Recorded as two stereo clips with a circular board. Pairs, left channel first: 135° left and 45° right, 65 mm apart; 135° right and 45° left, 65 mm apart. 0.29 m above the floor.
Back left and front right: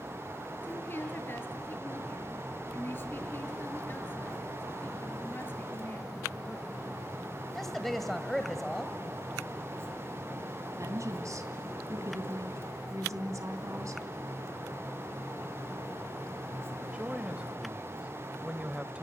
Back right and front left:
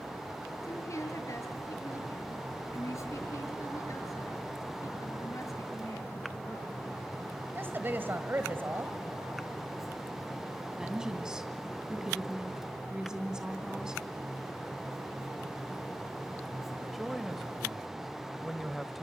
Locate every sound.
0.6 s a woman speaking: 170° right, 5.5 m
7.5 s a woman speaking: 50° left, 1.5 m
10.8 s a woman speaking: 30° right, 2.5 m
16.9 s a man speaking: 35° right, 1.1 m